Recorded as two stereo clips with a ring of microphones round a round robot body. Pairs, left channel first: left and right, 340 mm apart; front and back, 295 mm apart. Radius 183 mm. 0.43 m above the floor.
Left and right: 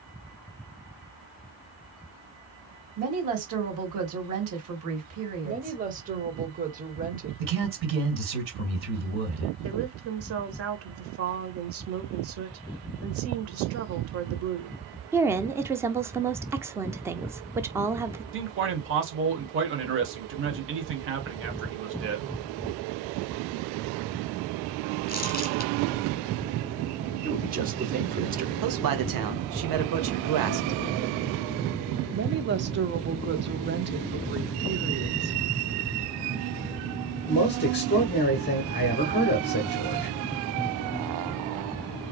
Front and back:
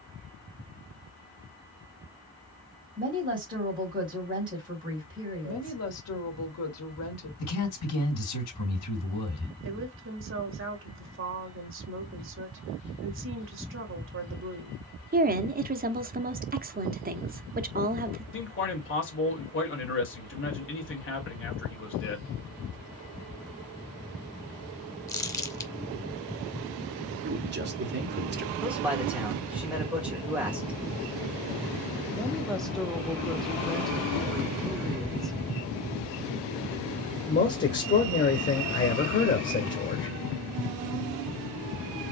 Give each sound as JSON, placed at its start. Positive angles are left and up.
{"t": 3.0, "sound": "a woman speaking", "azimuth_deg": -105, "distance_m": 3.0}
{"t": 5.4, "sound": "a woman speaking", "azimuth_deg": -25, "distance_m": 1.7}
{"t": 7.4, "sound": "a man speaking", "azimuth_deg": -35, "distance_m": 3.0}
{"t": 9.6, "sound": "a woman speaking", "azimuth_deg": -135, "distance_m": 1.6}
{"t": 15.1, "sound": "a woman speaking", "azimuth_deg": -165, "distance_m": 0.9}
{"t": 18.3, "sound": "a man speaking", "azimuth_deg": -40, "distance_m": 2.0}
{"t": 25.1, "sound": "crumpling", "azimuth_deg": 65, "distance_m": 1.5}
{"t": 27.2, "sound": "a man speaking", "azimuth_deg": -145, "distance_m": 1.3}
{"t": 28.6, "sound": "a man speaking", "azimuth_deg": -95, "distance_m": 1.8}
{"t": 32.1, "sound": "a woman speaking", "azimuth_deg": -85, "distance_m": 1.2}
{"t": 37.3, "sound": "a man speaking", "azimuth_deg": 40, "distance_m": 1.1}